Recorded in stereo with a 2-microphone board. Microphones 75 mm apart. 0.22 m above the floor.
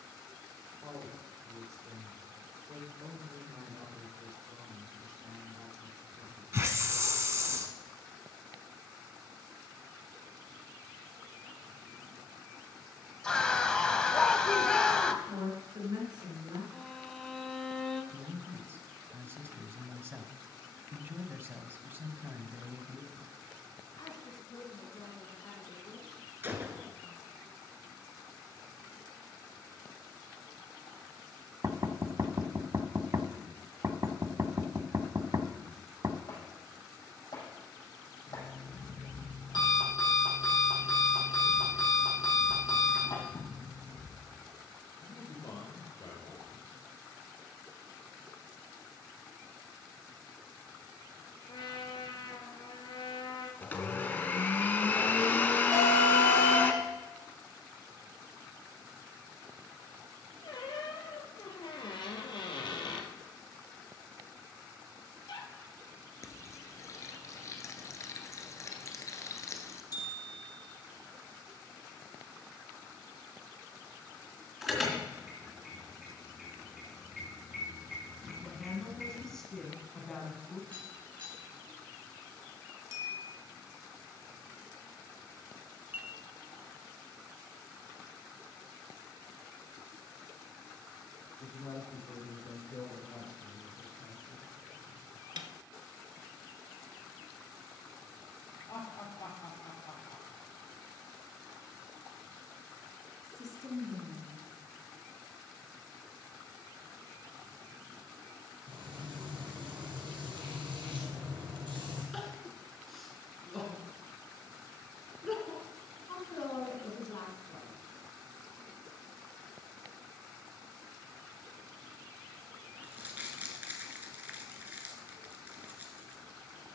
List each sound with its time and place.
0.8 s a man speaking: 40° right (ahead or behind), 4.5 m
6.5 s a hiss: 35° right (ahead or behind), 1.1 m
13.2 s a scream: 10° left (ahead or behind), 1.0 m
15.3 s a woman speaking: 65° right (ahead or behind), 3 m
16.7 s a violin: 5° left (ahead or behind), 1.0 m
18.1 s a man speaking: 30° right (ahead or behind), 1.0 m
24.0 s a woman speaking: 60° left (ahead or behind), 2.5 m
26.4 s a gunshot: 25° right (ahead or behind), 0.9 m
31.6 s knocking: 45° right (ahead or behind), 0.8 m
36.3 s chopping: 55° left (ahead or behind), 6 m
38.3 s an alarm clock: 60° left (ahead or behind), 5 m
45.0 s a man speaking: 65° left (ahead or behind), 4 m
51.5 s a trumpet: 80° left, 1.2 m
53.6 s a blender: 25° left (ahead or behind), 1.1 m
55.7 s an alarm: 50° right (ahead or behind), 4.5 m
60.4 s a squeak: 70° left (ahead or behind), 1.7 m
66.2 s frying: 40° left (ahead or behind), 1.2 m
69.9 s a bell: 60° left (ahead or behind), 5.5 m
74.6 s an alarm: centre (ahead or behind), 3.5 m
78.4 s a woman speaking: 5° left (ahead or behind), 2 m
80.7 s tapping: 85° right, 5 m
82.9 s a bell: 45° right (ahead or behind), 1.7 m
85.9 s dishes clattering: 20° right (ahead or behind), 1.8 m
91.4 s a man speaking: 65° left (ahead or behind), 3.5 m
95.4 s a snare drum: 75° right (ahead or behind), 0.9 m
98.7 s laughter: 50° left (ahead or behind), 5 m
103.2 s a woman speaking: 40° right (ahead or behind), 2.5 m
108.7 s frying: 75° right (ahead or behind), 3 m
112.1 s crying: centre (ahead or behind), 2.5 m
116.1 s a woman speaking: 55° left (ahead or behind), 2.5 m
122.8 s crumpling: 20° right (ahead or behind), 1.5 m